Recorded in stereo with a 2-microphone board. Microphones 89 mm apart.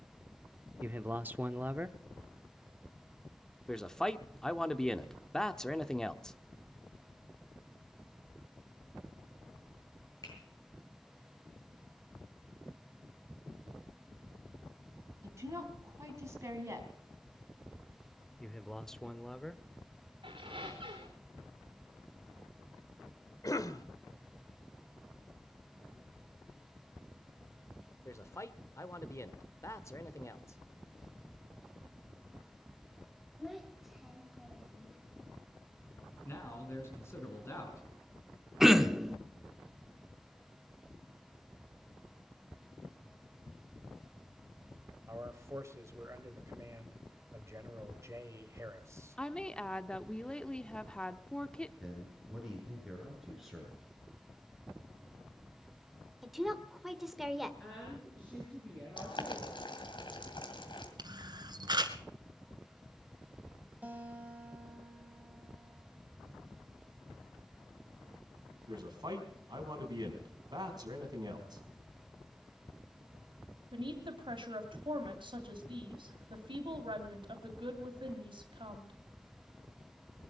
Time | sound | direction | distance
0.8 | a man speaking | 20° right (ahead or behind) | 0.7 m
3.7 | a man speaking | 5° left (ahead or behind) | 0.8 m
10.2 | a finger snap | 45° left (ahead or behind) | 9 m
15.2 | a woman speaking | 30° right (ahead or behind) | 4 m
18.4 | a man speaking | 5° left (ahead or behind) | 1.0 m
20.2 | a squeak | 65° right (ahead or behind) | 4.5 m
23.4 | a cough | 40° left (ahead or behind) | 1.3 m
28.1 | a man speaking | 35° left (ahead or behind) | 1.1 m
33.4 | a child speaking | centre (ahead or behind) | 2 m
36.2 | a man speaking | 30° left (ahead or behind) | 4.5 m
38.6 | throat clearing | 5° right (ahead or behind) | 0.8 m
45.1 | a man speaking | 30° right (ahead or behind) | 1.8 m
49.2 | a woman speaking | 10° left (ahead or behind) | 0.7 m
51.8 | a man speaking | centre (ahead or behind) | 7.5 m
56.2 | a woman speaking | centre (ahead or behind) | 1.6 m
57.6 | a woman speaking | 10° left (ahead or behind) | 6.5 m
59.0 | boiling | 65° left (ahead or behind) | 2.5 m
61.0 | a camera shutter | 55° right (ahead or behind) | 1.7 m
63.8 | a guitar | 20° right (ahead or behind) | 1.9 m
68.7 | a man speaking | 50° right (ahead or behind) | 4.5 m
73.7 | a woman speaking | 65° right (ahead or behind) | 2.5 m